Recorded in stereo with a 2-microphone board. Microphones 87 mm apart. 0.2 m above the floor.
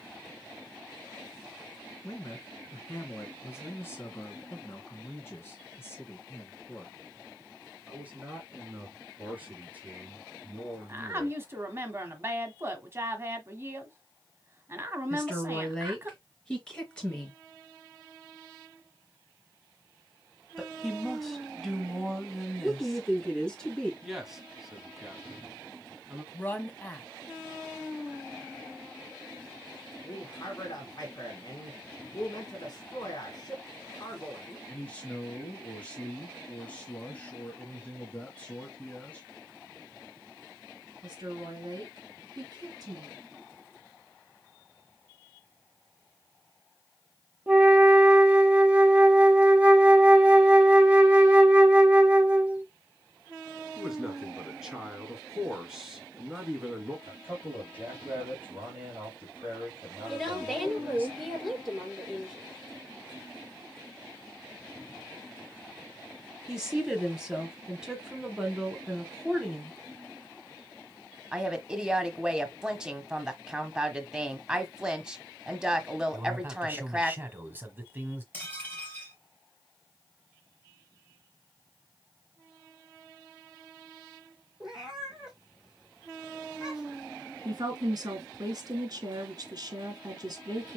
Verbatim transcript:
Weymouth, a hamlet, was in the suburb of Melcombe Regis, a city and port. I was not in the varsity team, nor near. I'm used to remembering a bad foot, which I've had for years. And I remember Mister saying... Mister Roylake, he kicked me. But he must do more than this. What do you think it is to beat? Yes, said the captain. Run at. We harbored a viper, and we meant to destroy our ship cargo. Any snow, or sleet, or slush, or anything of that sort, he asked. Mister Roylake, he kicked me. He was nothing but a child, of course. Not even a nook. A couple of jackrabbits run in off the prairie. You know, Daniel Boone, he had lived among the Indians. He seated himself and took from the bundle an accordion. I have an idiotic way of flinching from the confounded thing. I flinch and duck a little every time the crash. Shadows of the things. He felt himself placed in the chair which the sheriff had just vacated.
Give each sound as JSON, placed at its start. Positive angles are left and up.
{"t": 2.0, "sound": "a man speaking", "side_deg": 30, "distance_m": 2.5}
{"t": 7.9, "sound": "a man speaking", "side_deg": -20, "distance_m": 3.0}
{"t": 10.9, "sound": "a woman speaking", "side_deg": -25, "distance_m": 1.2}
{"t": 15.1, "sound": "a woman speaking", "side_deg": 10, "distance_m": 3.5}
{"t": 20.6, "sound": "a woman speaking", "side_deg": 0, "distance_m": 1.8}
{"t": 22.6, "sound": "a woman speaking", "side_deg": 10, "distance_m": 3.0}
{"t": 24.0, "sound": "a man speaking", "side_deg": -5, "distance_m": 1.2}
{"t": 26.3, "sound": "a woman speaking", "side_deg": 25, "distance_m": 1.1}
{"t": 30.0, "sound": "a man speaking", "side_deg": 50, "distance_m": 2.0}
{"t": 34.7, "sound": "a man speaking", "side_deg": 15, "distance_m": 1.4}
{"t": 41.0, "sound": "a woman speaking", "side_deg": -40, "distance_m": 3.0}
{"t": 47.5, "sound": "a flute", "side_deg": -15, "distance_m": 0.7}
{"t": 53.8, "sound": "a man speaking", "side_deg": -5, "distance_m": 2.5}
{"t": 57.1, "sound": "a man speaking", "side_deg": -15, "distance_m": 3.5}
{"t": 60.1, "sound": "a woman speaking", "side_deg": 0, "distance_m": 3.5}
{"t": 66.5, "sound": "a woman speaking", "side_deg": -10, "distance_m": 1.1}
{"t": 71.3, "sound": "a woman speaking", "side_deg": -10, "distance_m": 1.1}
{"t": 76.1, "sound": "a man speaking", "side_deg": -20, "distance_m": 1.1}
{"t": 78.3, "sound": "dishes clattering", "side_deg": 20, "distance_m": 3.0}
{"t": 84.6, "sound": "a cat meowing", "side_deg": -5, "distance_m": 1.6}
{"t": 87.5, "sound": "a woman speaking", "side_deg": -45, "distance_m": 2.0}